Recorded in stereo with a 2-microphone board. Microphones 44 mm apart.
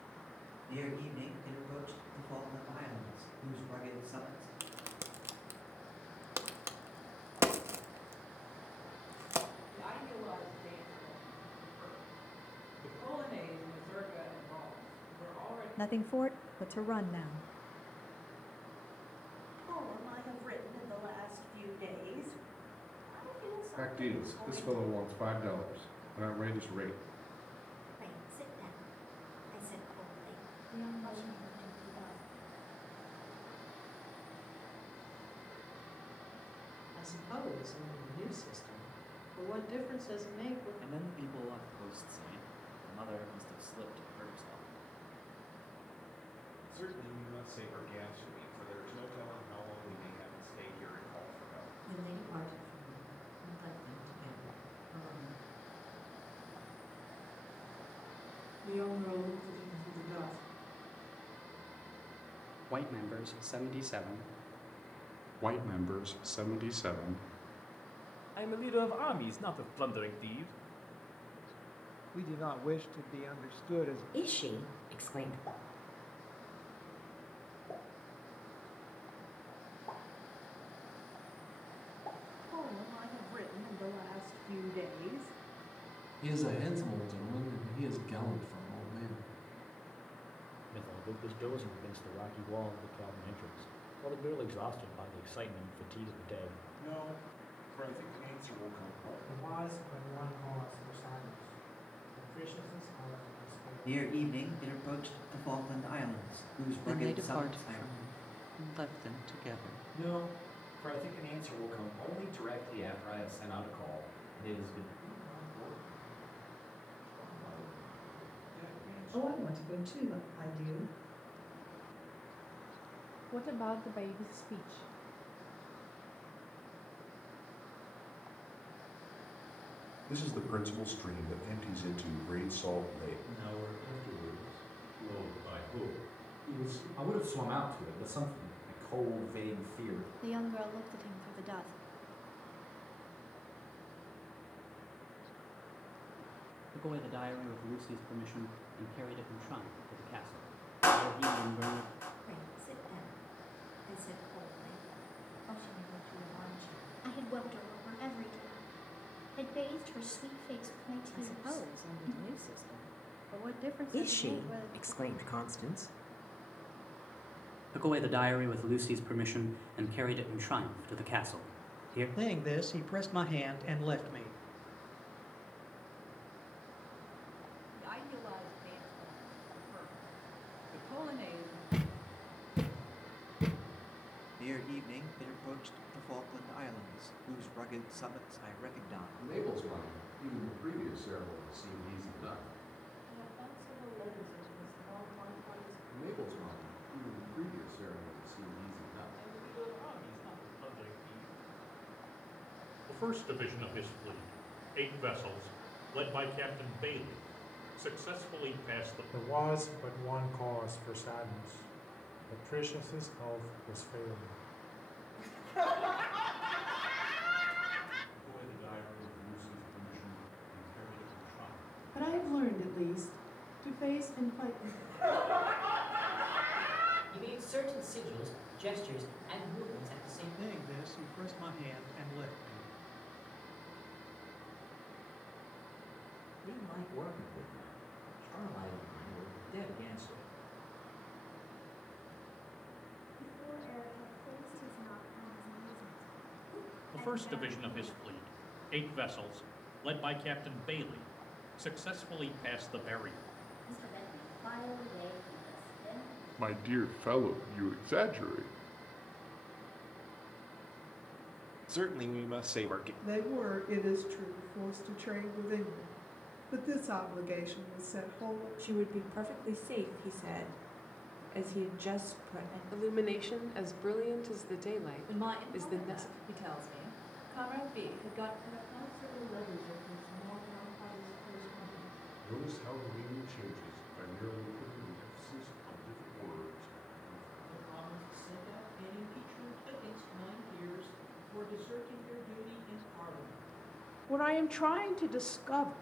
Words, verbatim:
Near evening, it approached the Falkland Islands, whose rugged summits the idealized neighborhood. The Polonaise, Mazurka, and Waltz were already nothing for it but to run now. Poem I have written in the last few days. Fact is, this fellow wants five dollars, an outrageous rate. Wait, sit down, I said coldly. The young Russian merchant beat up. I suppose in the new system, but what difference does it make? With and then the people at the post say, the mother must have slipped and hurt herself. Certainly we must save our gas fleet, for there is no telling how long we may have to stay here and call for help. The lady parted from me and led them together alone. The young girl looked at him through the glass. White members, seventy-seven. White members, seventy-seven. I am a leader of armies, not of plundering thieves. We do not wish to be understood as... Is she? Exclaimed. Poem I have written in the last few days. He is a handsome old gentleman, and he is gallant for an old man. Mythologic was dozing against the rocky wall of the cabin entrance, while the girl exhausted by the excitement and fatigue of the day. No, for I think the answer will come. The wise when one calls for silence. Capriciousness, however, near evening, it approached the Falkland Islands, whose rugged summits and left them together. No, for I think an answer will come only directly after I have sent out a call, and it has been... Oh, I want to go too. I do. What about the baby's speech? This is the principal stream that empties into Great Salt Lake. An hour afterwards, rowed by hook. It was, I would have swum out to it, but something, a cold, vague fear. The young girl looked at him through the dusk. Took away the diary with Lucy's permission and carried it from trunk to the castle. Where he and Bernard... Pray, sit down, I said coldly, motioning her to an armchair. I had wept over her every day. Had bathed her sweet face with my tears. I suppose under the new system. But what difference is she? Exclaimed Constance. Took away the diary with Lucy's permission and carried it in triumph to the castle. Here. Saying this, he pressed my hand and left me. The idealized dance the Polonaise. Near evening, it approached the Falkland Islands, whose rugged summits I recognized. Mabel's mine, even the previous ceremony seemed easy enough. I have found several letters into this small conference. Mabel's mine, even the previous ceremony seemed easy enough. And the leader of armies, not the plundering thieves. The first division of his fleet, eight vessels, led by Captain Bailey, successfully passed the... There was but one cause for sadness. Patricius's health was failing. But I have learned, at least, to face and fight them. He made certain sigils, gestures, and movements at the same time. Saying this, he pressed my hand and left me. Didn't like working with me. Charlotte and I were dead against it. Before Eric had placed his knock on his knees. The first division of his fleet, eight vessels, led by Captain Bailey, successfully passed the barrier. My dear fellow, you exaggerate. Certainly we must save our game. They were, it is true, forced to trade with England. But this obligation was set forward. She would be perfectly safe, he said, as he had just put an illumination as brilliant as the daylight in my is the necessary. He tells me, Comrade B had got several letters of his small non-pious correspondence. Notice how the meaning changes by merely putting the emphasis on different words. The promise sent out an impeachment against nine years for deserting their duty in Parliament. What I am trying to discover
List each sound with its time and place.
0.7 s a man speaking: 75° right (ahead or behind), 6 m; by 4.5 s 40° right (ahead or behind), 8.5 m
4.6 s a crack: 75° right (ahead or behind), 0.7 m
9.7 s a woman speaking: 5° right (ahead or behind), 4 m
15.8 s a woman speaking: 55° left (ahead or behind), 0.6 m
19.6 s a woman speaking: 70° right (ahead or behind), 3.5 m
23.8 s a man speaking: 40° right (ahead or behind), 1.8 m
28.0 s a woman speaking: 45° right (ahead or behind), 4 m
30.7 s a woman speaking: 85° left, 5.5 m
37.0 s a woman speaking: 15° left (ahead or behind), 3.5 m
40.8 s a man speaking: 30° right (ahead or behind), 1.3 m
46.7 s a man speaking: 50° left (ahead or behind), 2 m
51.9 s a woman speaking: 85° right, 5 m
58.6 s a woman speaking: 75° right (ahead or behind), 7 m
62.7 s a man speaking: 25° right (ahead or behind), 1.0 m
65.4 s a man speaking: 15° right (ahead or behind), 1.2 m
68.4 s a man speaking: 75° left (ahead or behind), 0.7 m
72.1 s a man speaking: 30° left (ahead or behind), 0.6 m
74.1 s a woman speaking: 40° left (ahead or behind), 1.2 m
75.5 s a pop: 85° left, 1.6 m
82.4 s a woman speaking: 75° right (ahead or behind), 1.1 m
86.2 s a man speaking: 10° left (ahead or behind), 3 m
90.7 s a man speaking: 30° left (ahead or behind), 1.4 m
96.8 s a man speaking: 75° left (ahead or behind), 3.5 m
99.3 s a man speaking: 35° left (ahead or behind), 5 m
103.8 s a man speaking: 40° left (ahead or behind), 1.9 m
106.9 s a woman speaking: 20° right (ahead or behind), 0.9 m
109.9 s a man speaking: 45° left (ahead or behind), 4 m
115.0 s a man speaking: 65° right (ahead or behind), 6 m
119.1 s a woman speaking: 15° right (ahead or behind), 2.5 m
123.3 s a woman speaking: 55° left (ahead or behind), 0.5 m
130.1 s a man speaking: 50° left (ahead or behind), 2 m
133.3 s a man speaking: 75° right (ahead or behind), 7.5 m
137.0 s a man speaking: 90° right, 2.5 m
140.2 s a woman speaking: 30° right (ahead or behind), 0.9 m
146.7 s a man speaking: 30° right (ahead or behind), 0.7 m
150.8 s a clap: 85° left, 2.0 m
152.3 s a woman speaking: 55° left (ahead or behind), 2.5 m
157.0 s a woman speaking: 25° left (ahead or behind), 2.5 m
161.1 s a woman speaking: 45° right (ahead or behind), 0.9 m
163.9 s a woman speaking: 80° left, 0.8 m
167.7 s a man speaking: 60° right (ahead or behind), 1.1 m
172.2 s a man speaking: 20° left (ahead or behind), 0.8 m
177.8 s a woman speaking: 55° right (ahead or behind), 1.5 m
181.7 s a thud: 15° right (ahead or behind), 0.6 m
184.4 s a man speaking: 15° left (ahead or behind), 1.0 m
189.2 s a man speaking: 30° right (ahead or behind), 5 m
193.1 s a woman speaking: 65° right (ahead or behind), 3.5 m
195.9 s a man speaking: 90° right, 1.9 m
199.2 s a man speaking: 25° left (ahead or behind), 4 m
202.9 s a man speaking: 80° right, 1.8 m
209.1 s a man speaking: 70° left (ahead or behind), 1.6 m
215.2 s laughter: centre (ahead or behind), 1.2 m
218.2 s a man speaking: 70° left (ahead or behind), 5 m
221.9 s a woman speaking: 80° left, 2.5 m
224.6 s laughter: 80° right, 3.5 m
227.1 s a man speaking: 20° right (ahead or behind), 6.5 m
230.4 s a man speaking: 20° right (ahead or behind), 1.8 m
236.4 s a man speaking: 80° left, 1.6 m
243.2 s a woman speaking: 80° left, 5.5 m
246.9 s a man speaking: 10° right (ahead or behind), 1.2 m
253.7 s a woman speaking: 70° left (ahead or behind), 3.5 m
256.4 s a man speaking: 35° right (ahead or behind), 0.6 m
261.7 s a man speaking: 25° right (ahead or behind), 0.8 m
263.0 s a woman speaking: 55° right (ahead or behind), 1.5 m
268.6 s a woman speaking: 65° right (ahead or behind), 1.4 m
272.7 s a woman speaking: 15° left (ahead or behind), 1.0 m
275.1 s a woman speaking: 55° right (ahead or behind), 1.9 m
278.4 s a woman speaking: 30° left (ahead or behind), 5.5 m
282.2 s a man speaking: 10° left (ahead or behind), 3.5 m
287.4 s a man speaking: 35° right (ahead or behind), 5 m
294.1 s a woman speaking: 20° left (ahead or behind), 0.9 m